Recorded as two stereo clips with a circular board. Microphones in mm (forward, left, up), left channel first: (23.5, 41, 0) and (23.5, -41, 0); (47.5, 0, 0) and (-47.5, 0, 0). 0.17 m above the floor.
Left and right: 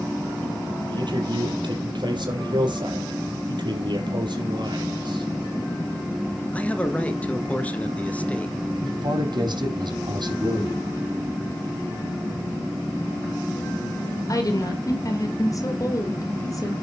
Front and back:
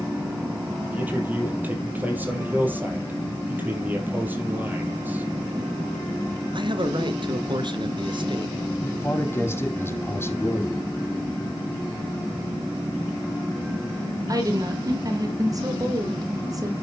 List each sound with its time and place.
0.9 s a man speaking: 110° right, 4 m
6.5 s a man speaking: 160° left, 2 m
8.8 s a man speaking: 65° right, 6.5 m
14.3 s a woman speaking: 130° left, 3.5 m